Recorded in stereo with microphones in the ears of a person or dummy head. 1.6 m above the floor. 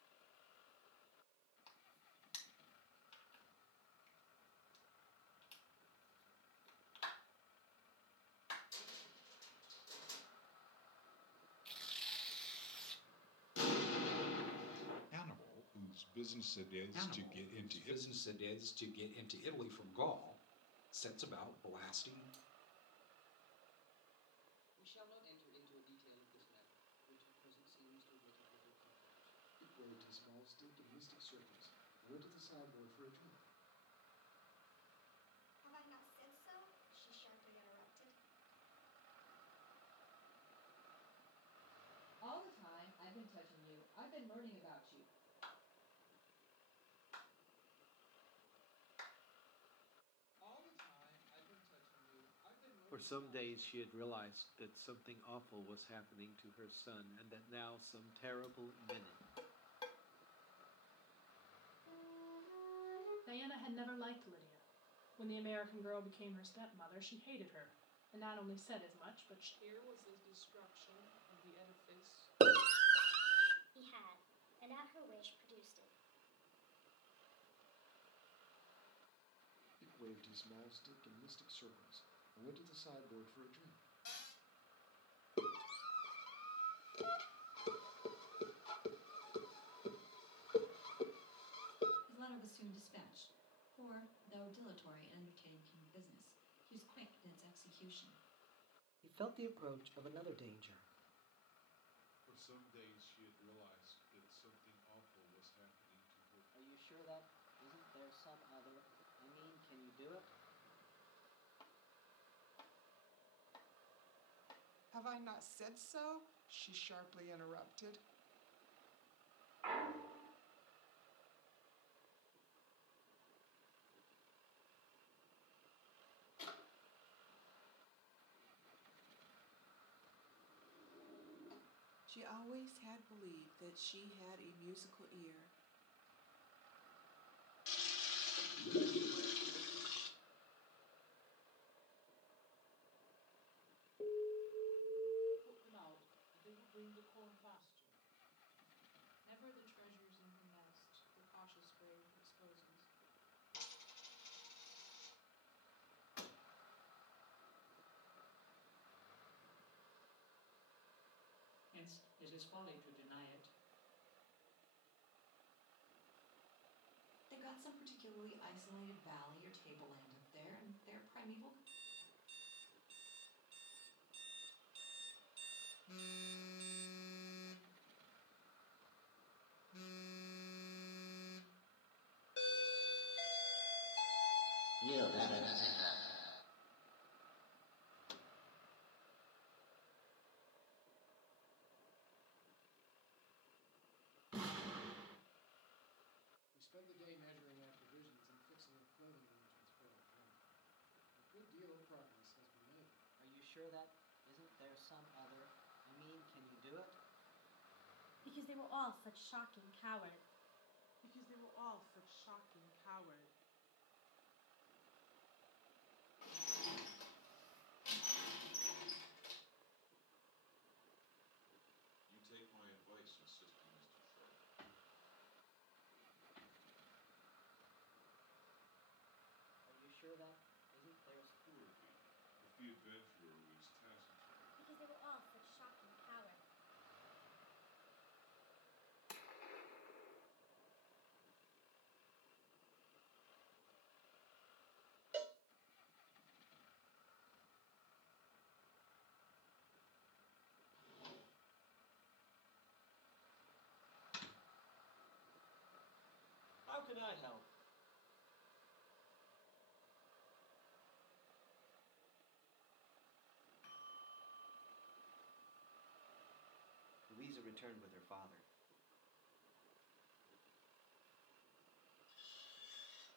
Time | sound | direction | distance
1.7 | a crack | 35° left (ahead or behind) | 2.5 m
7.0 | a clap | 70° left (ahead or behind) | 5 m
8.7 | a cupboard door | 25° left (ahead or behind) | 3 m
11.7 | tearing paper | 10° left (ahead or behind) | 0.7 m
13.6 | an explosion | 70° left (ahead or behind) | 2 m
15.1 | a man speaking | 45° left (ahead or behind) | 1.0 m
16.9 | a man speaking | 75° left (ahead or behind) | 1.4 m
22.3 | cutlery clinking | 5° left (ahead or behind) | 1.7 m
24.8 | a man speaking | 75° left (ahead or behind) | 4.5 m
29.6 | a man speaking | 40° left (ahead or behind) | 5 m
35.6 | a woman speaking | 65° left (ahead or behind) | 3 m
42.2 | a woman speaking | 30° left (ahead or behind) | 2 m
45.4 | a clap | 45° left (ahead or behind) | 4 m
50.4 | a woman speaking | 40° left (ahead or behind) | 4 m
52.9 | a man speaking | 10° left (ahead or behind) | 0.6 m
58.4 | dishes clattering | 30° left (ahead or behind) | 1.4 m
61.9 | a flute | 35° left (ahead or behind) | 4 m
63.3 | a woman speaking | 25° left (ahead or behind) | 2 m
69.6 | a woman speaking | 55° right (ahead or behind) | 1.0 m
72.4 | a scream | 35° right (ahead or behind) | 1.0 m
73.8 | a woman speaking | 35° right (ahead or behind) | 1.9 m
79.8 | a man speaking | 10° left (ahead or behind) | 1.4 m
84.0 | a cupboard door | 65° left (ahead or behind) | 3.5 m
85.4 | a scream | 30° left (ahead or behind) | 1.3 m
92.1 | a woman speaking | 50° left (ahead or behind) | 4.5 m
99.0 | a man speaking | 30° right (ahead or behind) | 0.7 m
102.3 | a man speaking | 45° left (ahead or behind) | 3 m
106.5 | a man speaking | 25° left (ahead or behind) | 1.3 m
111.6 | chopping | 25° left (ahead or behind) | 1.5 m
114.9 | a woman speaking | 75° right (ahead or behind) | 0.8 m
119.6 | a clunk | 20° right (ahead or behind) | 1.2 m
126.4 | a drawer | 45° left (ahead or behind) | 4 m
132.1 | a woman speaking | 15° right (ahead or behind) | 1.2 m
137.7 | a toilet flushing | 75° left (ahead or behind) | 1.3 m
144.0 | an alarm | 20° left (ahead or behind) | 3 m
145.4 | a woman speaking | 30° left (ahead or behind) | 3 m
149.2 | a woman speaking | 60° left (ahead or behind) | 2.5 m
153.5 | a dropped coin | 65° left (ahead or behind) | 4.5 m
156.2 | a pop | 60° left (ahead or behind) | 1.2 m
161.7 | a man speaking | 65° left (ahead or behind) | 4.5 m
167.3 | a woman speaking | 30° left (ahead or behind) | 3 m
171.7 | an alarm clock | 25° right (ahead or behind) | 2 m
175.9 | a phone buzzing | 80° left | 0.8 m
182.4 | a doorbell | 55° left (ahead or behind) | 1.0 m
188.1 | a microwave | 70° left (ahead or behind) | 0.5 m
194.3 | an explosion | 20° right (ahead or behind) | 1.2 m
196.5 | a man speaking | 55° left (ahead or behind) | 2.5 m
203.2 | a man speaking | 55° right (ahead or behind) | 1.2 m
208.2 | a woman speaking | 35° left (ahead or behind) | 0.9 m
211.0 | a woman speaking | 60° left (ahead or behind) | 0.8 m
216.2 | dishes clattering | 45° left (ahead or behind) | 1.2 m
222.1 | a man speaking | 30° left (ahead or behind) | 4 m
224.6 | a drawer | 40° left (ahead or behind) | 3.5 m
229.7 | a man speaking | 15° left (ahead or behind) | 1.6 m
231.4 | a man speaking | 65° left (ahead or behind) | 4 m
234.6 | a woman speaking | 35° left (ahead or behind) | 0.9 m
239.1 | a gunshot | 50° left (ahead or behind) | 0.7 m
245.1 | a cowbell | 10° right (ahead or behind) | 0.8 m
250.7 | a drawer | 35° left (ahead or behind) | 1.0 m
254.1 | snoring | 65° left (ahead or behind) | 3.5 m
256.7 | a man speaking | 35° left (ahead or behind) | 2 m
263.6 | a bell | 55° left (ahead or behind) | 1.2 m
267.1 | a man speaking | 10° right (ahead or behind) | 1.2 m
272.1 | cutlery clinking | 70° left (ahead or behind) | 4.5 m